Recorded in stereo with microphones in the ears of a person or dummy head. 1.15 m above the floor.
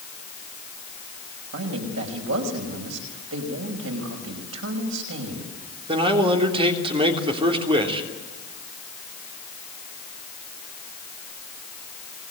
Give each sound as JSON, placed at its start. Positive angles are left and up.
{"t": 1.5, "sound": "a man speaking", "side_deg": -75, "distance_m": 5.5}
{"t": 5.9, "sound": "a man speaking", "side_deg": -30, "distance_m": 3.5}